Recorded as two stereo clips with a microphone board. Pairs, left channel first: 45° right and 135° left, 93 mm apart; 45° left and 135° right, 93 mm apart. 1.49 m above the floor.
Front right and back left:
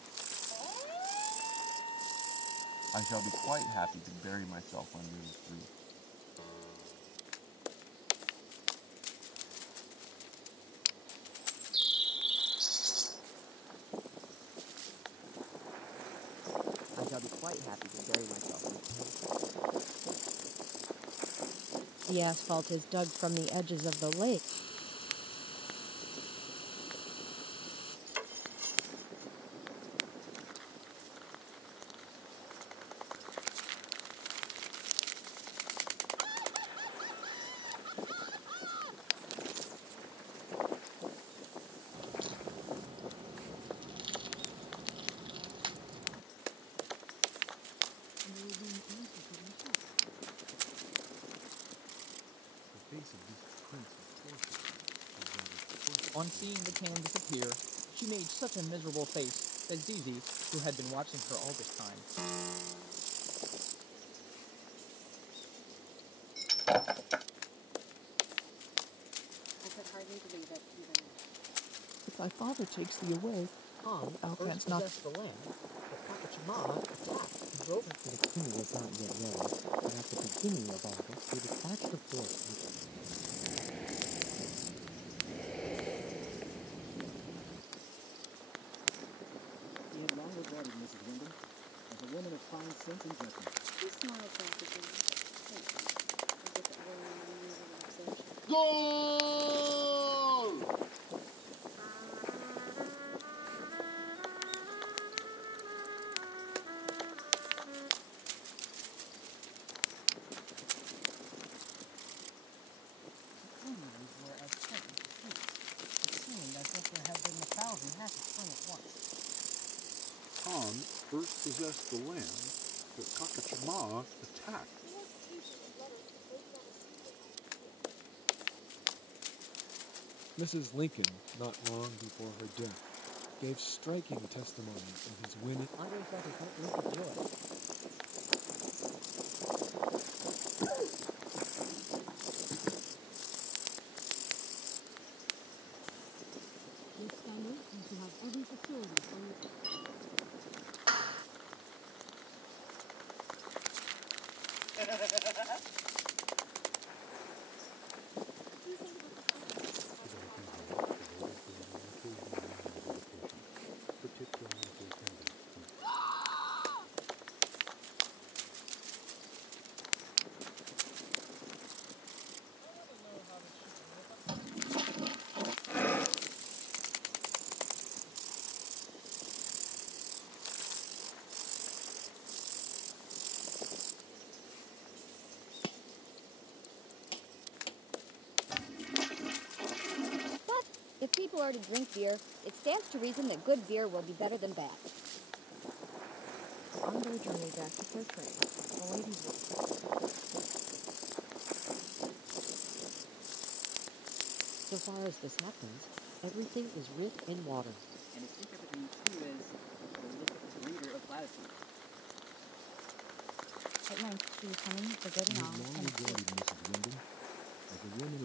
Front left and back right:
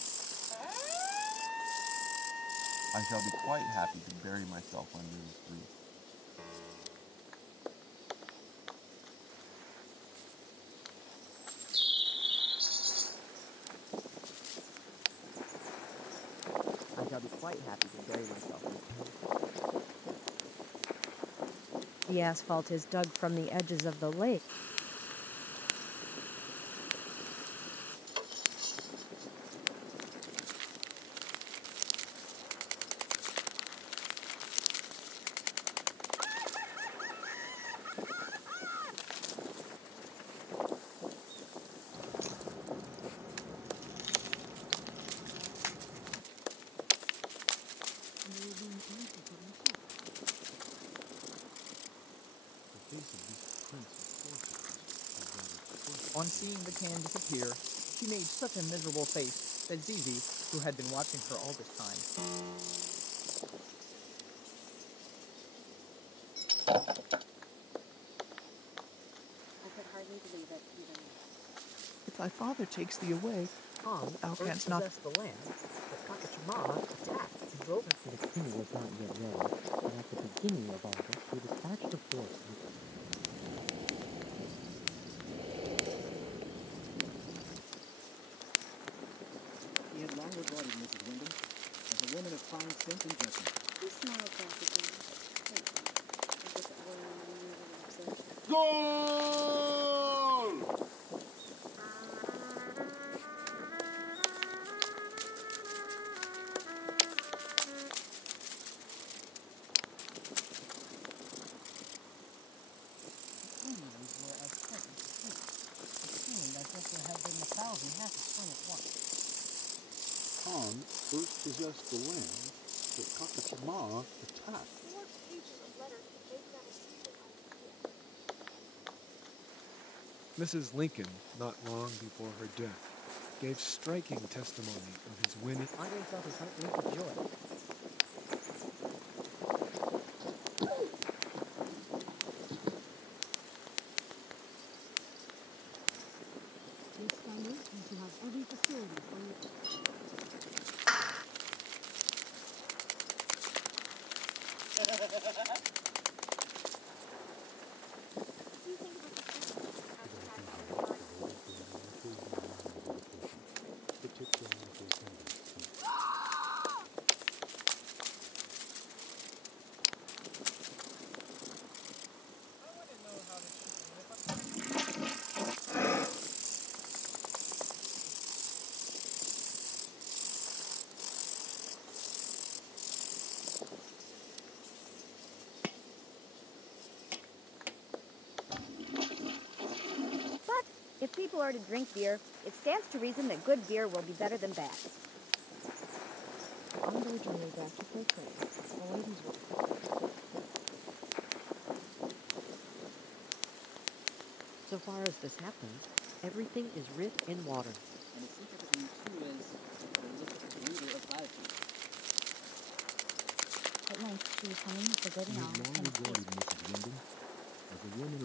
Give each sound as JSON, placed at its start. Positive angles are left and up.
{"t": 0.5, "sound": "a siren", "azimuth_deg": -45}
{"t": 2.9, "sound": "a man speaking", "azimuth_deg": -90}
{"t": 6.4, "sound": "a piano", "azimuth_deg": -60}
{"t": 11.3, "sound": "a bird", "azimuth_deg": -140}
{"t": 17.0, "sound": "a man speaking", "azimuth_deg": 95}
{"t": 18.9, "sound": "a pop", "azimuth_deg": -80}
{"t": 22.1, "sound": "a woman speaking", "azimuth_deg": 105}
{"t": 24.5, "sound": "a hiss", "azimuth_deg": -25}
{"t": 28.1, "sound": "cutlery clinking", "azimuth_deg": -160}
{"t": 36.2, "sound": "laughter", "azimuth_deg": 160}
{"t": 41.9, "sound": "a crack", "azimuth_deg": 165}
{"t": 48.2, "sound": "a woman speaking", "azimuth_deg": -85}
{"t": 52.7, "sound": "a man speaking", "azimuth_deg": -170}
{"t": 56.1, "sound": "a man speaking", "azimuth_deg": 100}
{"t": 62.2, "sound": "a piano", "azimuth_deg": -130}
{"t": 66.4, "sound": "breaking glass", "azimuth_deg": -135}
{"t": 69.6, "sound": "a woman speaking", "azimuth_deg": -90}
{"t": 72.1, "sound": "a man speaking", "azimuth_deg": -35}
{"t": 73.8, "sound": "a man speaking", "azimuth_deg": -20}
{"t": 78.0, "sound": "a man speaking", "azimuth_deg": -90}
{"t": 82.7, "sound": "breathing", "azimuth_deg": -125}
{"t": 87.7, "sound": "a finger snap", "azimuth_deg": 10}
{"t": 89.9, "sound": "a man speaking", "azimuth_deg": -35}
{"t": 93.8, "sound": "a woman speaking", "azimuth_deg": 175}
{"t": 98.5, "sound": "a shout", "azimuth_deg": -70}
{"t": 101.8, "sound": "a trumpet", "azimuth_deg": 175}
{"t": 113.4, "sound": "a man speaking", "azimuth_deg": -95}
{"t": 120.4, "sound": "a man speaking", "azimuth_deg": -145}
{"t": 124.8, "sound": "a woman speaking", "azimuth_deg": -50}
{"t": 130.4, "sound": "a man speaking", "azimuth_deg": -55}
{"t": 135.8, "sound": "a man speaking", "azimuth_deg": 135}
{"t": 140.2, "sound": "running footsteps", "azimuth_deg": -100}
{"t": 147.0, "sound": "a woman speaking", "azimuth_deg": -85}
{"t": 149.4, "sound": "cutlery clinking", "azimuth_deg": -150}
{"t": 150.9, "sound": "a clap", "azimuth_deg": 145}
{"t": 154.8, "sound": "laughter", "azimuth_deg": -105}
{"t": 158.5, "sound": "a woman speaking", "azimuth_deg": -30}
{"t": 160.0, "sound": "a man speaking", "azimuth_deg": -110}
{"t": 165.8, "sound": "a scream", "azimuth_deg": -80}
{"t": 172.6, "sound": "a woman speaking", "azimuth_deg": -35}
{"t": 174.3, "sound": "a toilet flushing", "azimuth_deg": 135}
{"t": 175.7, "sound": "breathing", "azimuth_deg": 5}
{"t": 185.6, "sound": "chopping", "azimuth_deg": -65}
{"t": 188.5, "sound": "a toilet flushing", "azimuth_deg": -140}
{"t": 190.5, "sound": "a woman speaking", "azimuth_deg": 160}
{"t": 196.8, "sound": "a woman speaking", "azimuth_deg": -155}
{"t": 204.7, "sound": "a man speaking", "azimuth_deg": 150}
{"t": 208.1, "sound": "a man speaking", "azimuth_deg": -110}
{"t": 213.9, "sound": "a woman speaking", "azimuth_deg": -115}
{"t": 215.3, "sound": "a man speaking", "azimuth_deg": -25}